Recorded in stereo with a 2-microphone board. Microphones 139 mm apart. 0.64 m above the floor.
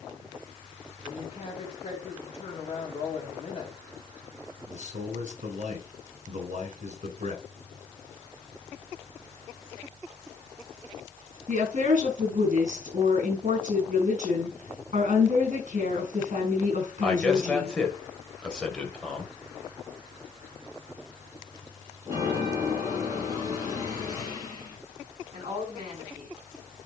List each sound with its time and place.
1.0 s a woman speaking: 50° left (ahead or behind), 3.5 m
4.7 s a man speaking: 65° right (ahead or behind), 3 m
11.5 s a woman speaking: 60° right (ahead or behind), 5 m
17.0 s a man speaking: 5° left (ahead or behind), 2.5 m
22.1 s a chime: 25° right (ahead or behind), 5.5 m
25.3 s a woman speaking: 40° right (ahead or behind), 6.5 m